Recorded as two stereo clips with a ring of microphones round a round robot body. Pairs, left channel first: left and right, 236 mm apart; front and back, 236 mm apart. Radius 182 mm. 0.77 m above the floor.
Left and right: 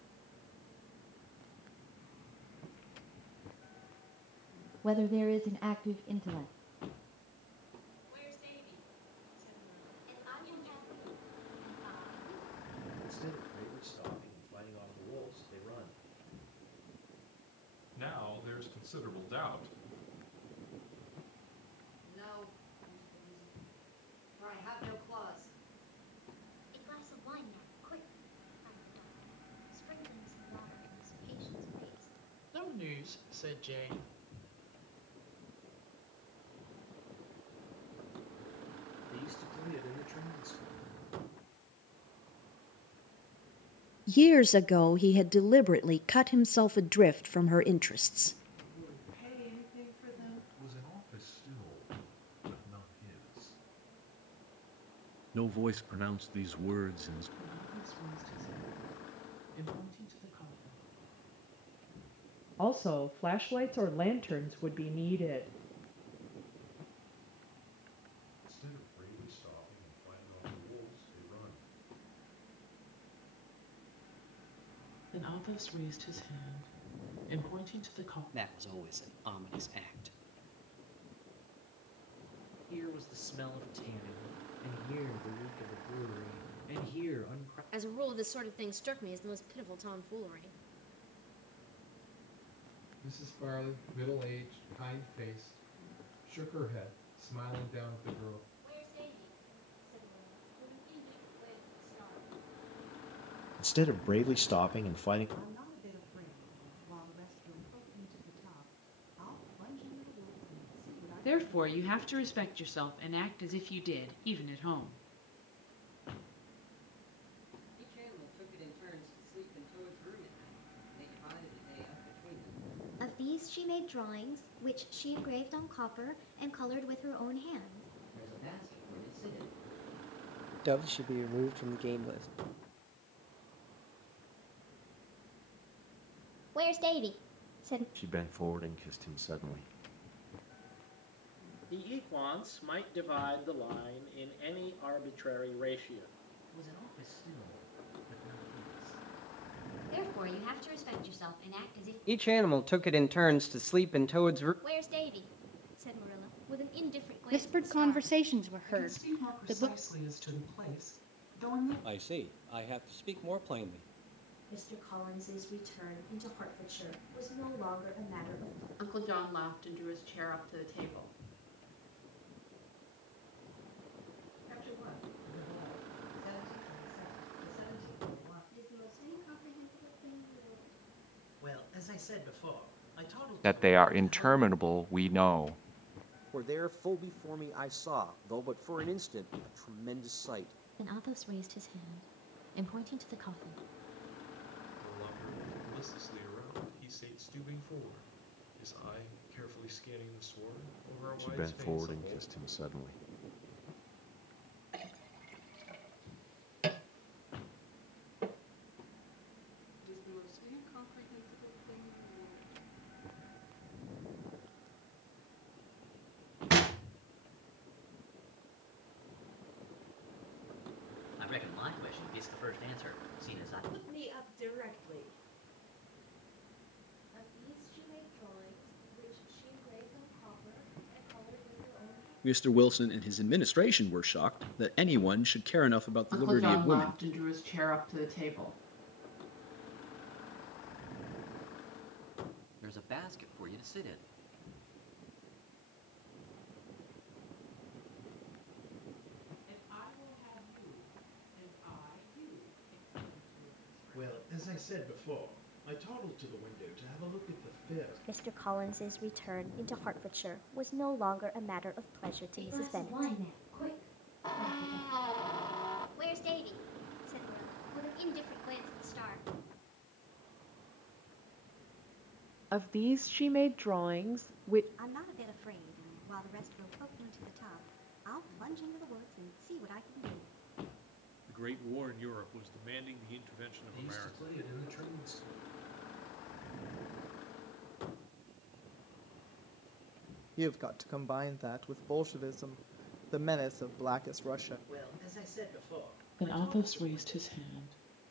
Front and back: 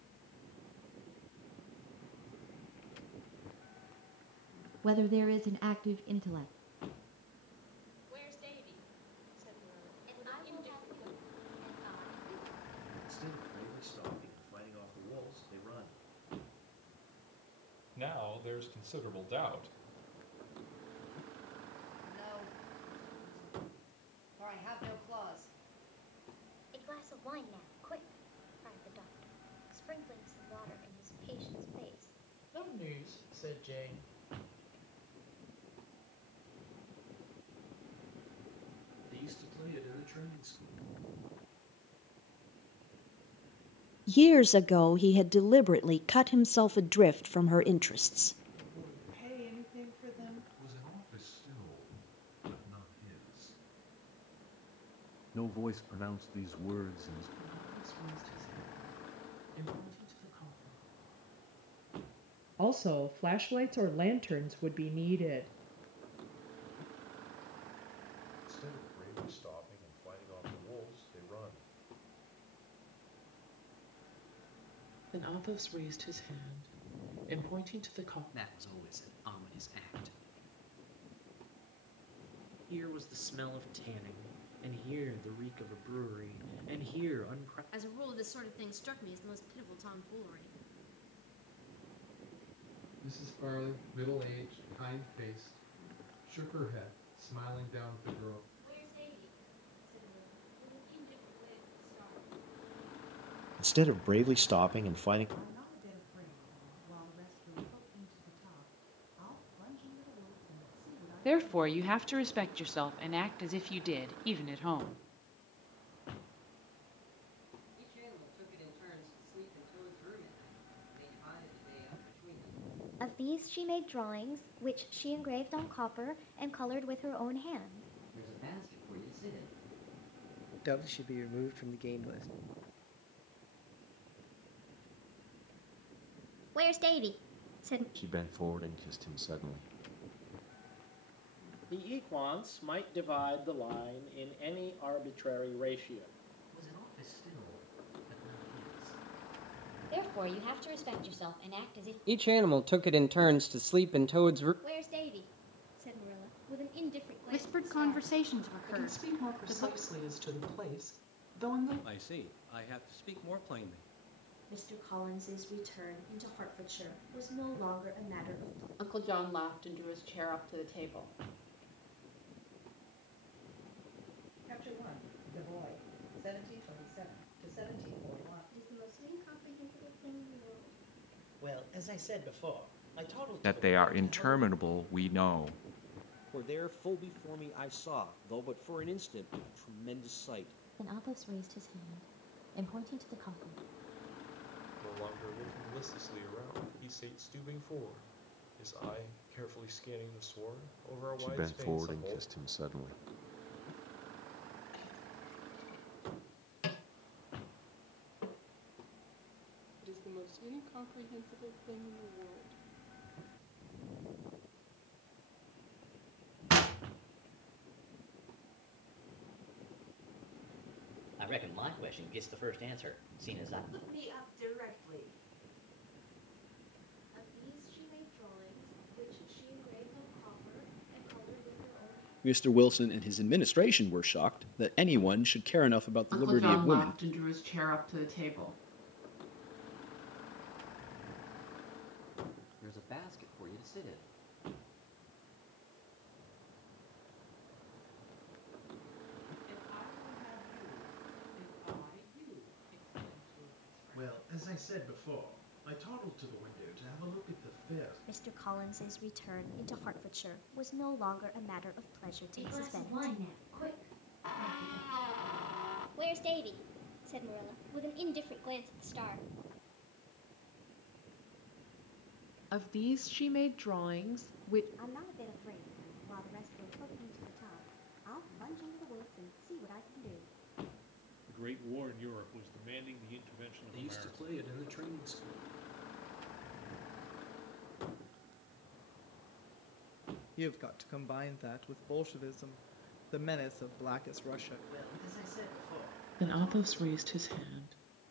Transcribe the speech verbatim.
Whether there is an active intellect. Where's Davy? Said Merlin. And I will have to go and find you. Instead of clearly stalking and fighting off the wolves, they run. Now there's considerable doubt. No, for I have no claws. A glass of wine now, quick, cried the doctor, sprinkling some water in his patient's face. No news, said Jane. They used to play it in the training school. Years ago, he had deliberately cut himself adrift from her interests. Would pay anything for them? It was an office still, but not his. No voice pronounced these words in his... He always raised his hand in pointing to the coffin. Also, flashlights or lanterns would be needed. Instead of bravely stopping and fighting off the wolves, they run. Then Athos raised his hand and pointing to the coffin. That was always an ominous act. Here was the smell of tanning, and here the reek of a brewery, and here uncra- As a rule, this sort of thing struck me as the most pitiful tomfoolery. Missus Farley, middle-aged, kind-faced, shook her head, smiling down at the girl. Where's Davy? Said Merlin. We're looking different ways at the start. Instead of bravely stopping and fighting... I'm not a bit afraid, and while the rest go poking to the top, I'll plunge into the woods and see what I can. Therefore, you have to respect yourself and act as if you did, even at home. Each animal took it in turns to sleep in Toad's room at night. They divided the day up between them. Of these she made drawings, which she engraved on copper and colored with her own hand. There's a basket for you to sit in. Doves should be removed from the game list. Where's Davy? Said... She bent forward and kissed him suddenly. The equants might divide the line in any arbitrary ratio. It was an office still, but not his. Therefore, you have to respect yourself and act as if... Each animal took it in turns to sleep in Toad's room. Where's Davy? Said Marilla, with an indifferent glance. Whispered conversations were heard. I can speak more precisely as to the place, though in the... I see. I have to speak more plainly. Mister Collins's return into Hertfordshire was no longer a matter of... Uncle John laughed and drew his chair up to the table. Chapter one, The Boy, seventeen twenty-seven to seventeen forty-one. It is the most incomprehensible thing in the world. Well, as I said before, I toddled... That they are interminable, we know. For there, full before me, I saw, though but for an instant, a tremendous sight. Then Athos raised his hand, and pointing to the coffin. No longer looking listlessly around, he sate stooping forward, his eye carefully scanning the sward over a wide space. She bent forward and kissed him suddenly. It is the most incomprehensible thing in the world. I reckon my question gets the first answer, seeing as I... Look me up directly. Of these she made drawings, which she engraved on copper and colored with her own hand. Mister Wilson and his administration were shocked that anyone should care enough about the Uncle liberty John of women. Laughed and drew his chair up to the table. There's a basket for you to sit in. And I will have you, and I you, exclaimed Toad. Well, as I said before, I toddled to the window to have a look at the fairs. Mister Collins's return into Hertfordshire was no longer a matter of pleasure to a Missus Bennet. Wine now, quick! Where's Davy? Said Marilla, with an indifferent glance at the star. Of these she made drawings, which... I'm not a bit afraid, and while the rest go poking to the top, I'll plunge into the woods and see what I can do. The Great War in Europe was demanding the intervention of America. They used to play it in the training school. You've got to combine that with Bolshevism, the menace of blackest Russia. Well, as I said before... Then Athos raised his hand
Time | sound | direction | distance
4.8 | a woman speaking | 175° right | 0.9 m
8.1 | a woman speaking | 105° left | 6 m
10.1 | a woman speaking | 130° left | 5.5 m
13.0 | a man speaking | 165° left | 10 m
18.0 | a man speaking | 120° left | 3.5 m
22.0 | a woman speaking | 125° left | 6.5 m
26.7 | a woman speaking | 95° left | 4 m
32.5 | a woman speaking | 85° right | 2.5 m
39.1 | a man speaking | 175° right | 9.5 m
44.1 | a woman speaking | 55° left | 0.5 m
48.6 | a woman speaking | 120° left | 5 m
50.5 | a man speaking | 170° right | 7 m
55.3 | a man speaking | 75° right | 0.7 m
57.4 | a woman speaking | 175° left | 7.5 m
62.6 | a woman speaking | 170° left | 1.2 m
68.4 | a man speaking | 90° left | 3.5 m
75.1 | a woman speaking | 135° left | 2.5 m
78.3 | a man speaking | 30° right | 1.7 m
82.7 | a man speaking | 145° left | 2 m
87.7 | a woman speaking | 35° right | 2 m
93.0 | a man speaking | straight behind | 9 m
98.6 | a woman speaking | 130° right | 4 m
103.6 | a man speaking | 135° left | 0.8 m
105.4 | a woman speaking | 135° right | 3.5 m
111.2 | a woman speaking | 90° left | 1.8 m
117.8 | a man speaking | 170° right | 8 m
123.0 | a woman speaking | 85° left | 2 m
128.1 | a man speaking | 150° left | 6.5 m
130.7 | a man speaking | 30° right | 0.7 m
136.6 | a woman speaking | 160° right | 0.8 m
137.9 | a man speaking | 150° right | 1.0 m
141.7 | a man speaking | 70° left | 2.0 m
146.5 | a man speaking | 155° left | 5 m
149.9 | a woman speaking | 115° left | 3.5 m
152.1 | a man speaking | 165° left | 0.7 m
154.6 | a woman speaking | 120° right | 1.5 m
157.3 | a woman speaking | 30° right | 1.4 m
158.7 | a woman speaking | 110° left | 7 m
161.8 | a man speaking | 25° right | 1.2 m
164.5 | a woman speaking | 140° left | 6 m
168.8 | a woman speaking | 70° left | 2.5 m
174.5 | a woman speaking | 130° left | 4 m
178.5 | a woman speaking | 145° left | 7.5 m
181.4 | a man speaking | 120° left | 4 m
183.4 | a man speaking | 5° right | 0.7 m
186.3 | a man speaking | 30° right | 1.0 m
190.8 | a woman speaking | 105° right | 1.3 m
194.8 | a man speaking | 80° left | 2.5 m
201.2 | a man speaking | 135° left | 0.6 m
204.7 | a clink | 35° right | 2 m
209.8 | a woman speaking | 115° left | 2.5 m
216.5 | knocking | 145° right | 0.9 m
221.2 | a man speaking | 125° left | 3 m
223.7 | a woman speaking | 160° right | 8.5 m
227.1 | a woman speaking | 175° left | 9 m
232.2 | a man speaking | 60° left | 0.7 m
236.1 | a woman speaking | straight behind | 6.5 m
242.6 | a man speaking | 80° right | 1.7 m
249.5 | a woman speaking | 140° left | 6 m
253.9 | a man speaking | 165° right | 9 m
258.1 | a woman speaking | 10° right | 1.2 m
262.4 | a woman speaking | 175° left | 5 m
264.2 | a squeak | 15° left | 1.6 m
266.0 | a woman speaking | 115° left | 2.5 m
272.5 | a woman speaking | 10° right | 1.1 m
274.8 | a woman speaking | 80° right | 2 m
281.3 | a man speaking | 125° right | 1.1 m
283.7 | a man speaking | 115° left | 7 m
290.4 | a woman speaking | 20° right | 0.8 m
294.7 | a man speaking | 145° right | 7 m
296.2 | a woman speaking | 155° left | 1.6 m